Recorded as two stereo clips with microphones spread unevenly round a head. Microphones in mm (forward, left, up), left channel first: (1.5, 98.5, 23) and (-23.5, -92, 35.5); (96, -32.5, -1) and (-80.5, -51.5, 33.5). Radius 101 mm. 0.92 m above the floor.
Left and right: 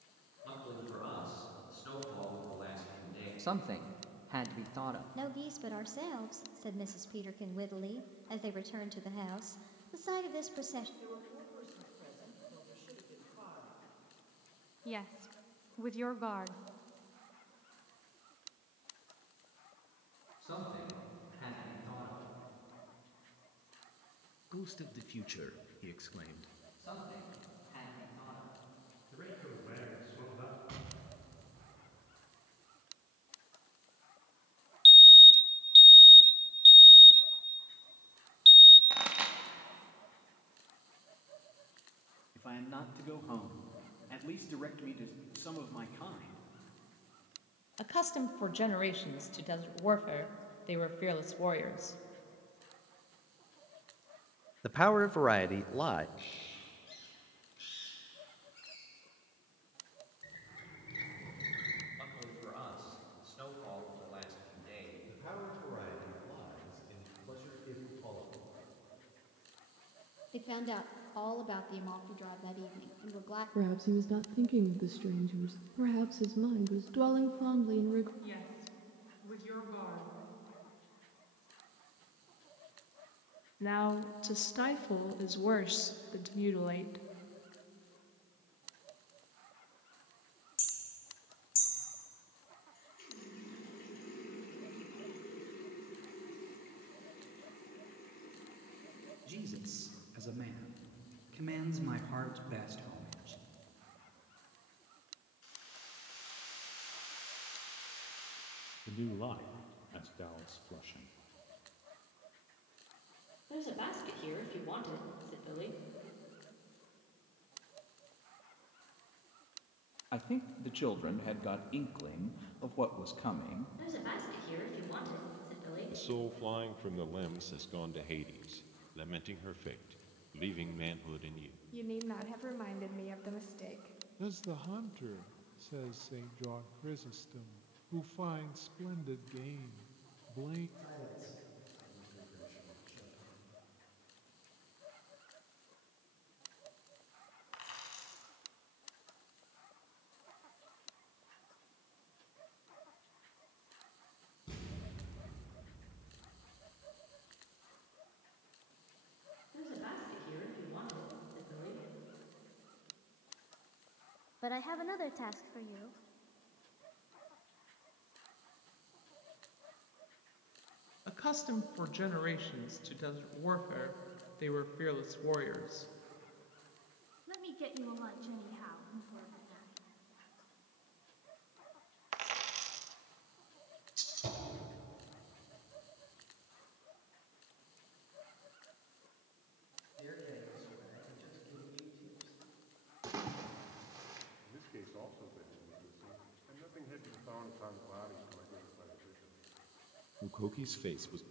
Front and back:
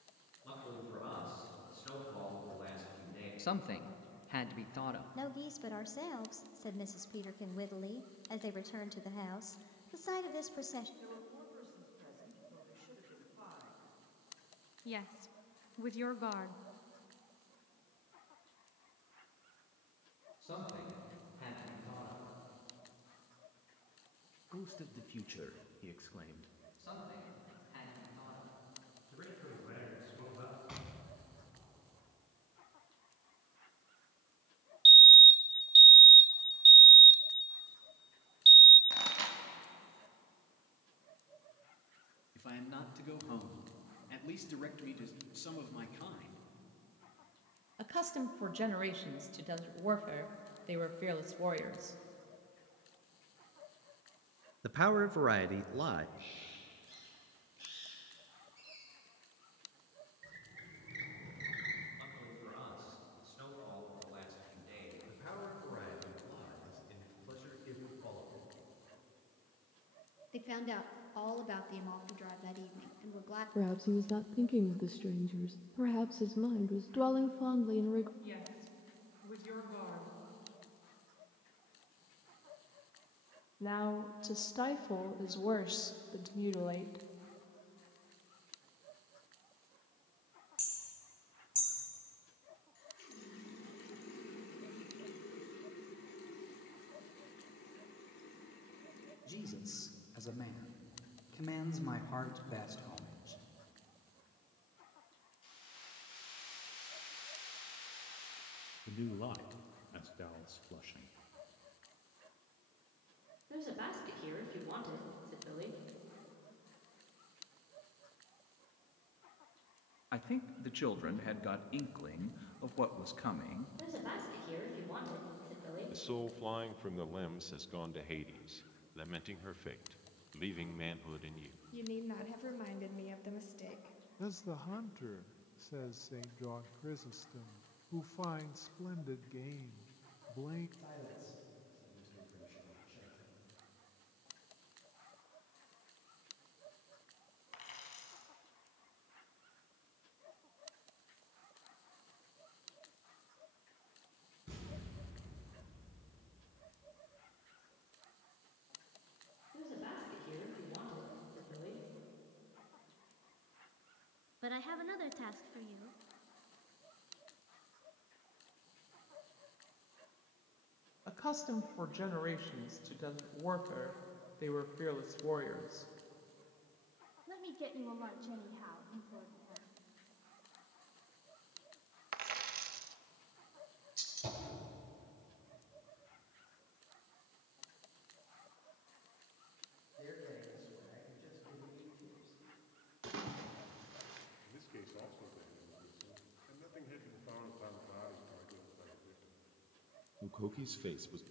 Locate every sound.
0.4 s a man speaking: 90° left, 9 m
3.4 s a man speaking: 25° right, 0.9 m
5.2 s a woman speaking: 35° right, 1.0 m
11.0 s a woman speaking: 155° right, 4.5 m
14.8 s a woman speaking: straight ahead, 0.7 m
20.4 s a man speaking: 65° left, 4 m
24.5 s a man speaking: 75° left, 0.8 m
26.8 s a man speaking: 25° left, 8 m
29.1 s a man speaking: 40° left, 9.5 m
30.7 s an explosion: 95° right, 1.5 m
34.9 s a fire alarm: 165° left, 1.2 m
38.9 s a pop: straight behind, 2 m
42.4 s a man speaking: 5° left, 1.7 m
47.8 s a woman speaking: 130° left, 0.9 m
54.6 s a man speaking: 165° left, 0.5 m
56.2 s a bird: 110° left, 4.5 m
60.2 s a squeak: 145° left, 2.0 m
62.0 s a man speaking: 175° left, 6 m
65.1 s a man speaking: 25° left, 3.5 m
70.3 s a woman speaking: 25° left, 1.2 m
73.5 s a woman speaking: 70° right, 0.6 m
78.2 s a woman speaking: 50° left, 3 m
83.6 s a woman speaking: 70° left, 0.8 m
90.6 s hammering: 100° left, 3.5 m
92.8 s a running tap: 40° left, 1.7 m
99.3 s a man speaking: 60° right, 2 m
105.4 s keys jangling: 75° left, 8 m
108.9 s a man speaking: 25° left, 0.6 m
113.5 s a woman speaking: 140° left, 3 m
120.1 s a man speaking: 20° left, 0.9 m
123.8 s a woman speaking: 105° left, 4 m
125.9 s a man speaking: 75° right, 0.7 m
131.7 s a woman speaking: straight ahead, 1.2 m
134.2 s a man speaking: 45° right, 0.5 m
140.8 s a man speaking: 65° left, 6.5 m
147.5 s a dropped coin: 65° left, 1.7 m
154.5 s an explosion: 150° left, 6 m
159.5 s a woman speaking: 60° left, 3.5 m
164.4 s a woman speaking: 155° left, 0.7 m
171.1 s a woman speaking: 75° left, 0.8 m
177.3 s a woman speaking: 105° right, 1.6 m
182.1 s a dropped coin: 150° right, 0.5 m
184.0 s a gunshot: 140° right, 5.5 m
190.0 s a man speaking: 85° left, 6 m
193.0 s a splash: 170° right, 1.7 m
194.4 s a man speaking: 20° right, 2.5 m
200.2 s a man speaking: 130° right, 0.7 m